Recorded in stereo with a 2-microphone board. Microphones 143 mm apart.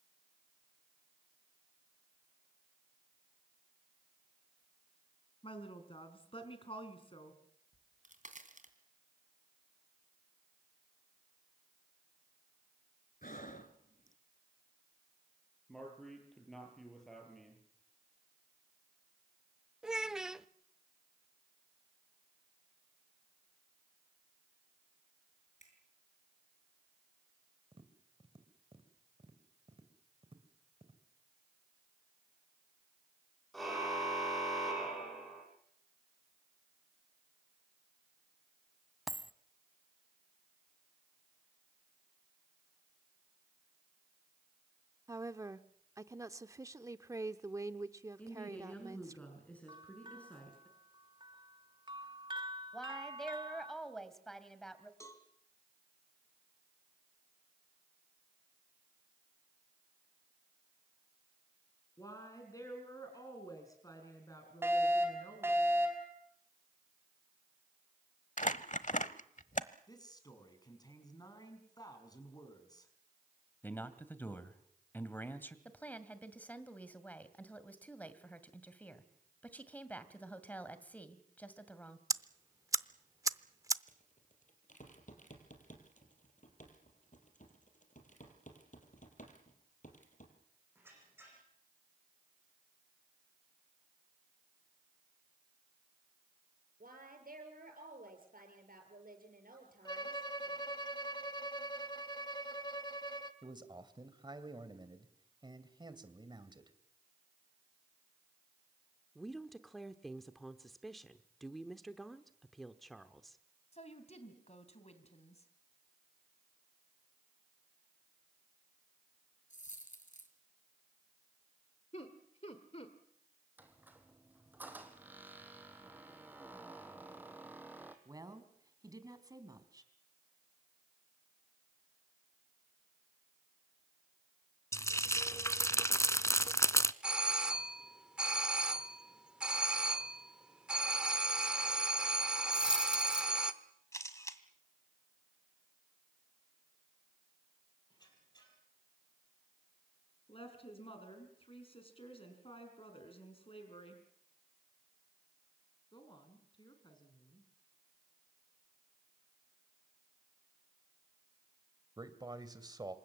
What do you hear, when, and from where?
5.4 s a woman speaking: 40° left (ahead or behind), 4 m
7.7 s a crack: 65° right (ahead or behind), 3 m
13.2 s breathing: 70° left (ahead or behind), 1.9 m
15.7 s a man speaking: 5° left (ahead or behind), 8.5 m
19.8 s a child speaking: 5° right (ahead or behind), 0.8 m
25.6 s a finger snap: 60° left (ahead or behind), 7.5 m
27.7 s tapping: 40° right (ahead or behind), 2.5 m
33.5 s a car horn: centre (ahead or behind), 8.5 m
39.1 s a dropped coin: centre (ahead or behind), 0.7 m
45.1 s a woman speaking: 25° right (ahead or behind), 0.9 m
48.2 s a woman speaking: 10° left (ahead or behind), 6 m
49.7 s a bell: 35° right (ahead or behind), 1.1 m
52.7 s a woman speaking: centre (ahead or behind), 2.5 m
55.0 s a cowbell: 20° left (ahead or behind), 3 m
62.0 s a woman speaking: 25° left (ahead or behind), 4.5 m
64.6 s a fire alarm: 15° right (ahead or behind), 5 m
68.4 s crumpling: 60° left (ahead or behind), 1.0 m
69.9 s a man speaking: 25° left (ahead or behind), 5 m
73.6 s a man speaking: 15° left (ahead or behind), 2 m
75.7 s a woman speaking: 10° left (ahead or behind), 2 m
82.1 s ticking: 25° right (ahead or behind), 0.6 m
83.9 s a rattle: 60° left (ahead or behind), 4.5 m
90.8 s a squeak: 15° right (ahead or behind), 8 m
96.8 s a woman speaking: 80° right, 8 m
99.8 s a violin: 30° left (ahead or behind), 1.4 m
103.4 s a man speaking: 30° right (ahead or behind), 2.5 m
109.2 s a woman speaking: centre (ahead or behind), 1.0 m
113.7 s a woman speaking: 50° left (ahead or behind), 3 m
119.5 s a dropped coin: 60° left (ahead or behind), 4.5 m
121.9 s laughter: 45° left (ahead or behind), 1.7 m
123.6 s a squeak: 10° right (ahead or behind), 2.5 m
128.1 s a woman speaking: 25° right (ahead or behind), 3 m
134.7 s frying: 20° left (ahead or behind), 0.7 m
137.0 s a doorbell: 10° right (ahead or behind), 1.4 m
142.5 s a dropped coin: 10° left (ahead or behind), 0.6 m
143.9 s a camera shutter: 20° left (ahead or behind), 1.6 m
147.9 s a squeak: 30° left (ahead or behind), 4.5 m
150.3 s a woman speaking: 40° left (ahead or behind), 5.5 m
155.9 s a woman speaking: 30° left (ahead or behind), 5 m
162.0 s a man speaking: 30° right (ahead or behind), 2.5 m